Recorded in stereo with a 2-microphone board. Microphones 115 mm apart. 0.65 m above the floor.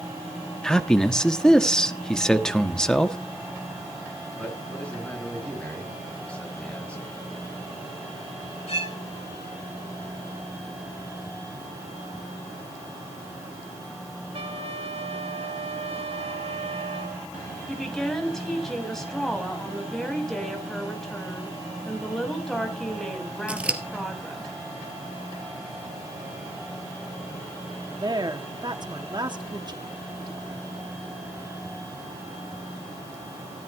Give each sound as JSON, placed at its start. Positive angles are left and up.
{"t": 0.6, "sound": "a man speaking", "side_deg": 5, "distance_m": 1.1}
{"t": 4.4, "sound": "a man speaking", "side_deg": 10, "distance_m": 8.0}
{"t": 8.7, "sound": "a violin", "side_deg": 65, "distance_m": 3.0}
{"t": 14.3, "sound": "a trumpet", "side_deg": -55, "distance_m": 1.2}
{"t": 17.7, "sound": "a woman speaking", "side_deg": 5, "distance_m": 5.0}
{"t": 23.5, "sound": "scissors", "side_deg": -10, "distance_m": 2.5}
{"t": 28.0, "sound": "a woman speaking", "side_deg": -40, "distance_m": 1.1}